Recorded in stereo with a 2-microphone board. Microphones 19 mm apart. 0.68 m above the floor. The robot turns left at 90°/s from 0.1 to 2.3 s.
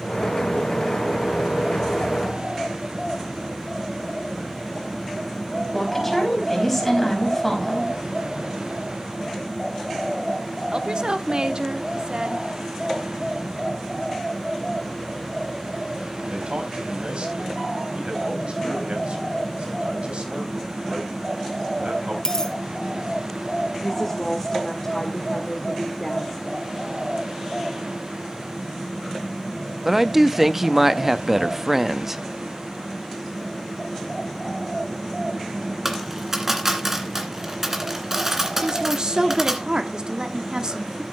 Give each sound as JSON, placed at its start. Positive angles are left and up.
{"t": 5.7, "sound": "a woman speaking", "side_deg": 10, "distance_m": 5.0}
{"t": 10.7, "sound": "a woman speaking", "side_deg": -50, "distance_m": 1.1}
{"t": 16.2, "sound": "a man speaking", "side_deg": -75, "distance_m": 4.0}
{"t": 22.2, "sound": "a dropped coin", "side_deg": 35, "distance_m": 1.9}
{"t": 23.8, "sound": "a woman speaking", "side_deg": 20, "distance_m": 1.5}
{"t": 29.9, "sound": "a woman speaking", "side_deg": -15, "distance_m": 0.6}
{"t": 35.9, "sound": "a dropped coin", "side_deg": -15, "distance_m": 2.0}
{"t": 38.6, "sound": "a woman speaking", "side_deg": -45, "distance_m": 1.1}